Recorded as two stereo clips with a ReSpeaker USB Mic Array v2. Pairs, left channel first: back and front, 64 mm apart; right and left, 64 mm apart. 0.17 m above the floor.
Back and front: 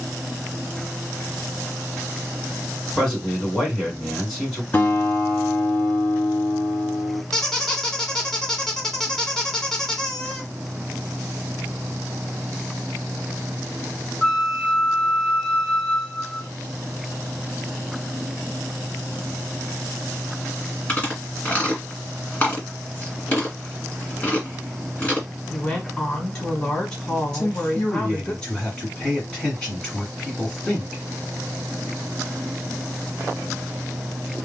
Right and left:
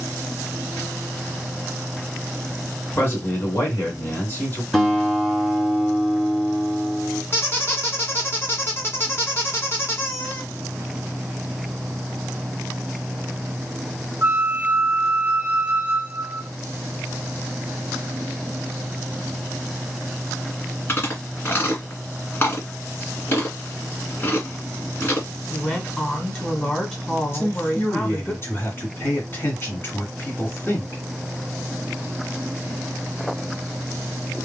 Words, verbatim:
Presently, the white-haired man seemed to... Went on to a large hall where he found it to have to pay attention to what people think.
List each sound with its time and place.
3.0 s a man speaking: 95° right, 2 m
4.7 s a guitar: 175° right, 1.0 m
7.3 s a squeak: 105° right, 1.1 m
14.2 s a flute: 110° left, 1.0 m
20.9 s chewing: 130° right, 1.8 m
25.5 s a woman speaking: 130° right, 1.0 m
27.3 s a man speaking: 110° right, 2 m